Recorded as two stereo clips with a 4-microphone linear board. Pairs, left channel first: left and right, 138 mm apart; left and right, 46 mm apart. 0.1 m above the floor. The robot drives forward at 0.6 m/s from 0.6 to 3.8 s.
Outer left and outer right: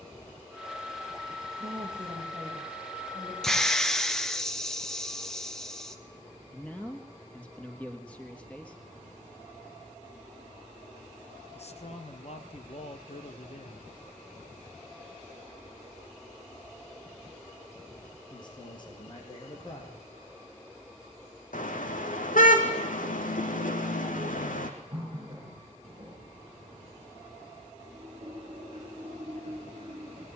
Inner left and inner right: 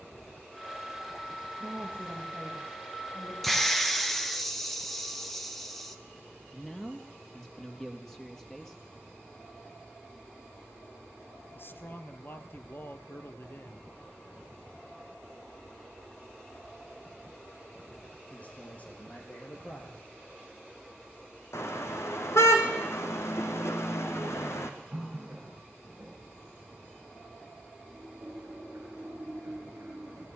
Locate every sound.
1.6 s a woman speaking: 30° right (ahead or behind), 7 m; by 3.3 s 25° right (ahead or behind), 8 m
3.4 s a hiss: 5° left (ahead or behind), 1.5 m
6.5 s a man speaking: 10° left (ahead or behind), 3 m
11.6 s a man speaking: 50° left (ahead or behind), 1.8 m
18.3 s a man speaking: 30° left (ahead or behind), 6 m
21.5 s a car horn: 75° left (ahead or behind), 3 m
24.9 s a running tap: 40° right (ahead or behind), 8 m